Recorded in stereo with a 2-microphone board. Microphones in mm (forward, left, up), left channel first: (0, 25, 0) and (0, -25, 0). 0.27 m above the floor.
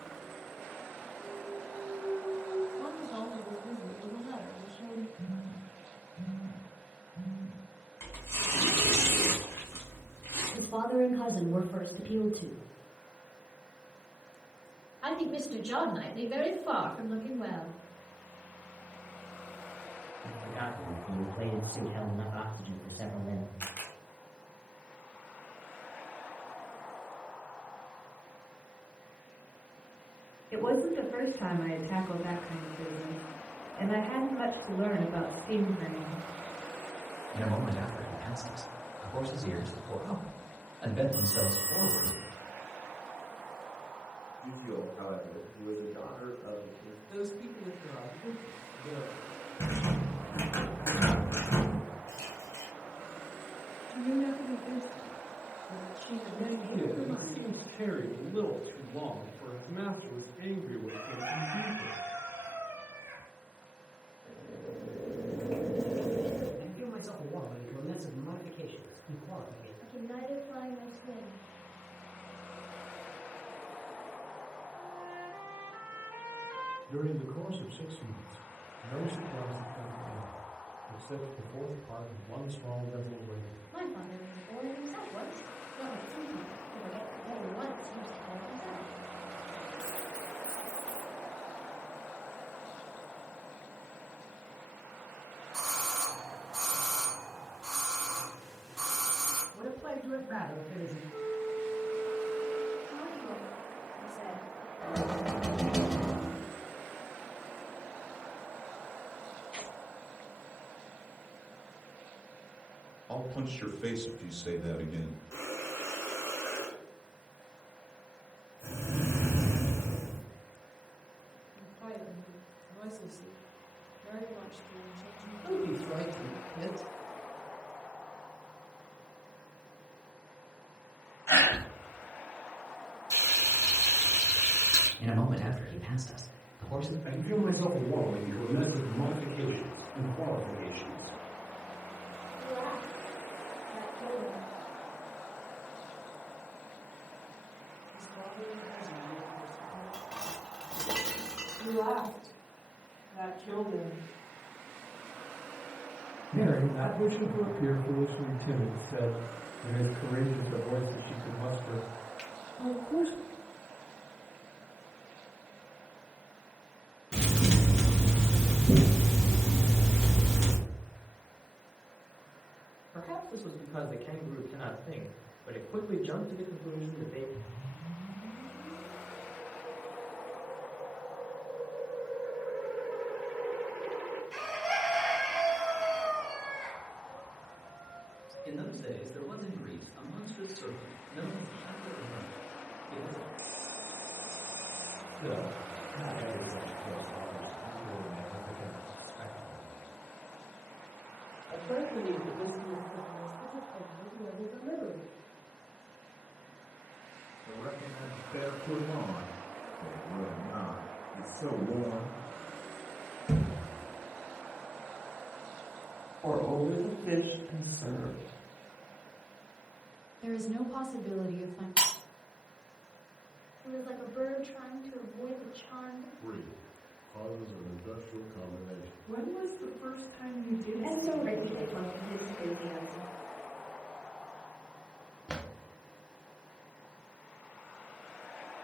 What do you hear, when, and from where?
1.2 s a clunk: 45° right (ahead or behind), 1.5 m
2.8 s a woman speaking: 5° left (ahead or behind), 1.1 m
5.2 s a phone buzzing: 35° left (ahead or behind), 2.5 m
8.0 s tearing paper: 60° left (ahead or behind), 1.8 m
10.5 s a woman speaking: 25° left (ahead or behind), 1.0 m
15.0 s a woman speaking: 15° right (ahead or behind), 1.0 m
20.2 s a man speaking: 30° left (ahead or behind), 1.1 m
23.6 s a camera shutter: 35° left (ahead or behind), 0.8 m
30.5 s a woman speaking: 30° left (ahead or behind), 1.0 m
37.3 s a man speaking: 10° right (ahead or behind), 1.9 m
41.1 s a phone ringing: 25° right (ahead or behind), 1.0 m
44.4 s a man speaking: 60° left (ahead or behind), 1.8 m
47.1 s a man speaking: 10° right (ahead or behind), 2 m
49.6 s a rattle: 65° left (ahead or behind), 0.8 m
52.1 s a camera shutter: 75° left (ahead or behind), 2.5 m
53.9 s a woman speaking: 20° right (ahead or behind), 2.0 m
56.4 s a man speaking: 30° left (ahead or behind), 1.0 m
60.9 s a bird: 55° right (ahead or behind), 0.8 m
64.2 s boiling: 10° left (ahead or behind), 1.5 m
66.6 s a man speaking: 30° right (ahead or behind), 1.7 m
69.8 s a woman speaking: 30° right (ahead or behind), 1.7 m
74.8 s a trumpet: 50° right (ahead or behind), 0.9 m
76.9 s a man speaking: 25° right (ahead or behind), 1.1 m
83.7 s a woman speaking: 15° left (ahead or behind), 1.0 m
89.8 s a dropped coin: 15° left (ahead or behind), 1.9 m
95.5 s a doorbell: 5° right (ahead or behind), 1.5 m
99.5 s a man speaking: 30° right (ahead or behind), 1.8 m
101.1 s a flute: 10° right (ahead or behind), 0.7 m
102.9 s a woman speaking: 5° right (ahead or behind), 1.5 m
104.8 s knocking: 10° right (ahead or behind), 0.9 m
109.5 s tearing paper: 25° right (ahead or behind), 0.5 m
113.1 s a man speaking: 15° right (ahead or behind), 1.0 m
115.3 s breathing: 75° left (ahead or behind), 1.1 m
121.5 s a woman speaking: 10° right (ahead or behind), 1.2 m
125.4 s a woman speaking: 15° right (ahead or behind), 1.2 m
131.3 s a gasp: 55° left (ahead or behind), 0.7 m
133.1 s frying: 90° left, 2 m
135.0 s a man speaking: 20° right (ahead or behind), 1.4 m
137.0 s a man speaking: 40° left (ahead or behind), 2.5 m
142.4 s a woman speaking: 30° left (ahead or behind), 1.6 m
147.9 s a woman speaking: centre (ahead or behind), 2 m
149.9 s dishes clattering: 15° right (ahead or behind), 0.7 m
151.6 s a woman speaking: centre (ahead or behind), 2.5 m
156.3 s a man speaking: 50° left (ahead or behind), 1.9 m
162.2 s a finger snap: 20° right (ahead or behind), 1.3 m
167.1 s a thud: 15° left (ahead or behind), 1.8 m
172.9 s a man speaking: 25° left (ahead or behind), 1.0 m
177.3 s a whoosh: 25° right (ahead or behind), 1.7 m
184.3 s a bird: centre (ahead or behind), 1.1 m
188.4 s a man speaking: 20° left (ahead or behind), 1.3 m
193.4 s a bell: 50° right (ahead or behind), 0.6 m
195.1 s a man speaking: 40° left (ahead or behind), 1.7 m
201.5 s a woman speaking: 35° right (ahead or behind), 1.3 m
202.9 s a woman speaking: 45° left (ahead or behind), 1.3 m
207.5 s a man speaking: 60° left (ahead or behind), 1.9 m
213.3 s a thud: 10° right (ahead or behind), 1.3 m
216.2 s a woman speaking: 35° right (ahead or behind), 1.1 m
220.2 s a woman speaking: 10° right (ahead or behind), 1.0 m
221.8 s breaking glass: 20° left (ahead or behind), 1.8 m
223.6 s a woman speaking: 20° left (ahead or behind), 0.9 m
226.2 s a man speaking: 20° left (ahead or behind), 1.0 m
229.1 s a woman speaking: 55° left (ahead or behind), 2 m
230.8 s a woman speaking: 25° left (ahead or behind), 1.3 m
235.3 s a drawer: 15° left (ahead or behind), 0.5 m